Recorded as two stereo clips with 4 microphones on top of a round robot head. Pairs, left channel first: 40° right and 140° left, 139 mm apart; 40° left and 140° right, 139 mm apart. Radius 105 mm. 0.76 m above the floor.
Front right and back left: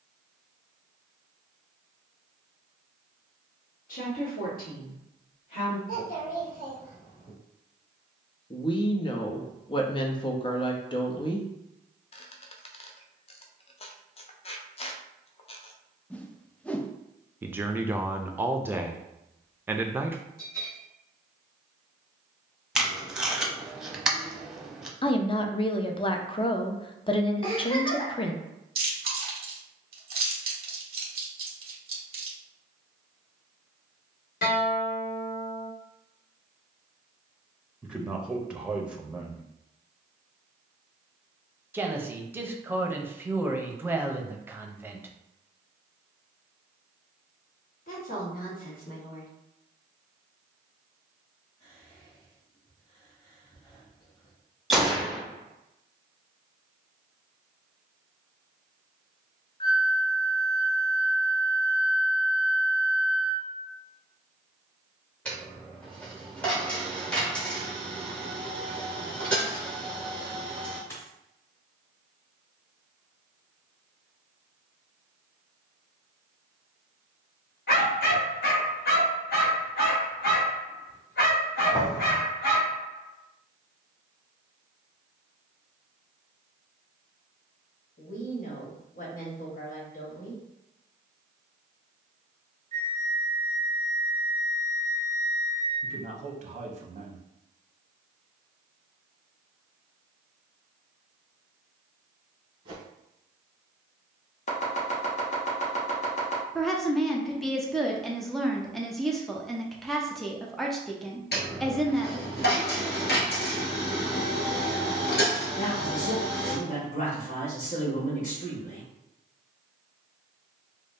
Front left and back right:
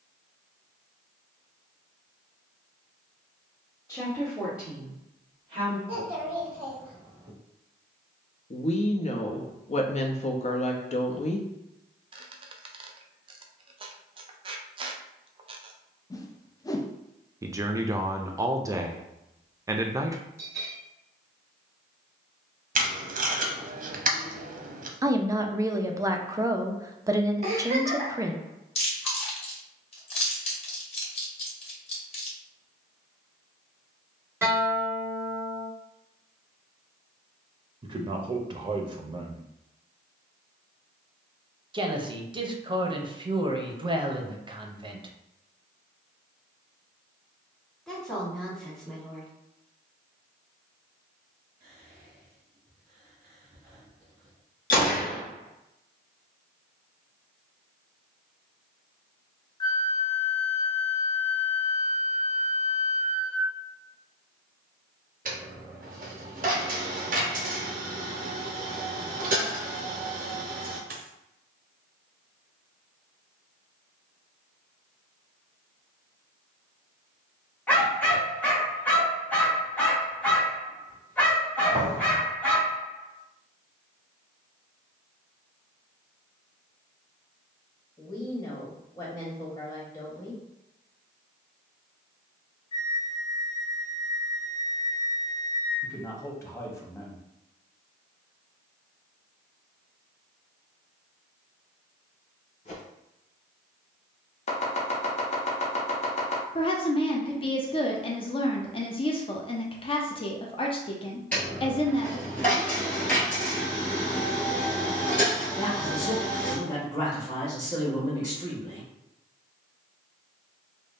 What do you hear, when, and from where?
3.9 s a woman speaking: 35° right, 1.3 m; by 5.8 s 90° right, 1.7 m
5.9 s a child speaking: 60° right, 1.9 m
8.5 s a woman speaking: 10° left, 0.8 m
12.1 s a squeak: 85° right, 0.6 m
16.1 s a whoosh: 25° left, 0.5 m
17.4 s a man speaking: 165° right, 0.5 m
20.4 s a bell: 65° right, 1.8 m
22.8 s tape being pulled: 135° right, 0.7 m
25.0 s a woman speaking: 80° right, 0.6 m
27.4 s a giggle: 95° right, 1.1 m
28.8 s chewing: 90° left, 1.4 m
34.4 s a guitar: 65° right, 1.0 m
37.8 s a man speaking: 145° right, 0.7 m
41.7 s a man speaking: 155° right, 0.8 m
47.9 s a woman speaking: 45° right, 1.7 m
51.6 s whispering: 95° right, 2.0 m
54.7 s a gunshot: 50° left, 1.1 m
59.6 s a flute: 5° right, 1.1 m
65.2 s a dropped coin: 120° right, 0.5 m
70.9 s a dropped coin: 115° right, 0.8 m
77.7 s a dog barking: 40° right, 1.1 m
81.7 s a thud: 110° right, 1.8 m
88.0 s a woman speaking: 30° right, 1.3 m
92.7 s a flute: 100° left, 1.4 m
95.8 s a man speaking: 110° left, 1.1 m
102.7 s a whoosh: 85° left, 1.0 m
104.5 s chopping: straight ahead, 0.8 m
106.5 s a woman speaking: 45° left, 0.7 m
111.3 s a dropped coin: 40° right, 1.1 m
115.6 s a man speaking: 35° right, 1.3 m